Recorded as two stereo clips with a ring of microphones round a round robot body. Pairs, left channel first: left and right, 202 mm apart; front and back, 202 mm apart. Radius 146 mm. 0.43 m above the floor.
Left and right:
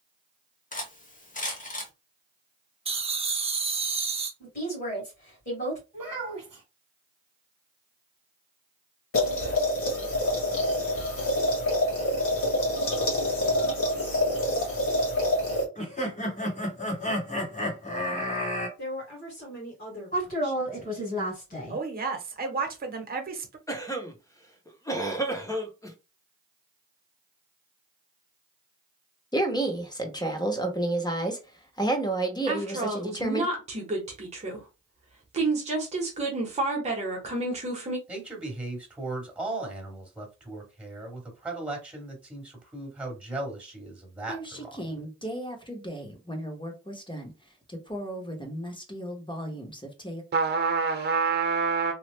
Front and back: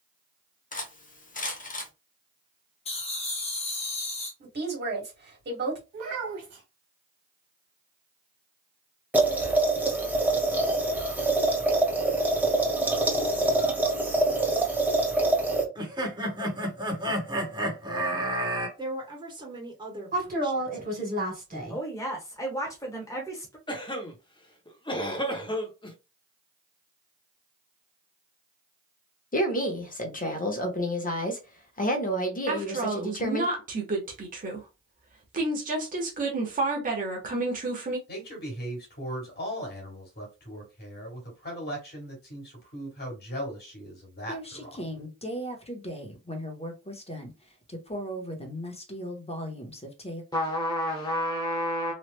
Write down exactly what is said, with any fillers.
These words, they both mouth. There were ever so many other. After all, it was his last day. Oh yes, I watched for them every spring. Dear me, said Traddles, opening his eyes. I had no idea you were such a determined... not too good to be true. Things just as good and far better are coming true for me. Nature behaves towards all animals left to her care with a predilection that seems to prove how jealous she is of that. Here she came, day after day, when her work was done, to pore over the musty old volumes of tales.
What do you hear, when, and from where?
0.7 s cutlery clinking: 45° left, 1.0 m
2.9 s laughter: 45° right, 0.9 m
4.4 s a woman speaking: 145° left, 2 m
5.9 s a child speaking: 155° right, 1.4 m
9.1 s boiling: 100° left, 1.7 m
15.8 s laughter: 120° left, 1.6 m
18.8 s a woman speaking: 115° left, 2 m
20.1 s a woman speaking: 140° left, 2.5 m
21.7 s a woman speaking: 70° right, 1.0 m
23.7 s a cough: 35° left, 0.8 m
29.3 s a woman speaking: 25° left, 1.1 m
32.5 s a woman speaking: 140° right, 1.1 m
38.1 s a man speaking: 10° right, 1.8 m
44.3 s a woman speaking: 40° left, 1.1 m
50.3 s a trumpet: 70° right, 0.8 m